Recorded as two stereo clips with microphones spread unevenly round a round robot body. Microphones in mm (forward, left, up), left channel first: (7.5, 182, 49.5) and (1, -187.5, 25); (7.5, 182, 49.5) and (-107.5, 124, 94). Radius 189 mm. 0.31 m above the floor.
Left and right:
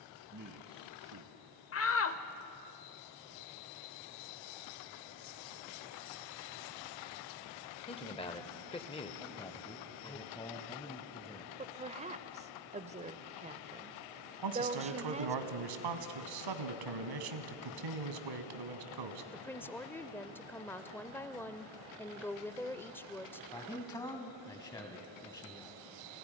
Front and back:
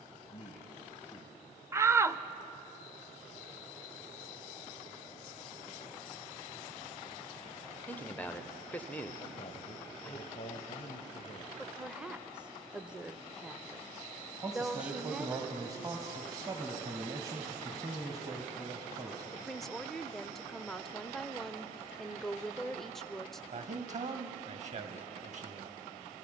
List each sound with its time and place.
0.3 s a man speaking: 25° right, 2.5 m; by 1.6 s 50° right, 3.5 m
1.7 s a shout: 120° left, 1.1 m
7.9 s a man speaking: 20° left, 1.4 m
9.2 s a man speaking: 10° left, 1.9 m
11.6 s a woman speaking: 45° right, 0.9 m
14.4 s a man speaking: 75° right, 2 m
19.3 s a woman speaking: 5° left, 0.9 m
23.5 s a man speaking: 170° left, 2.5 m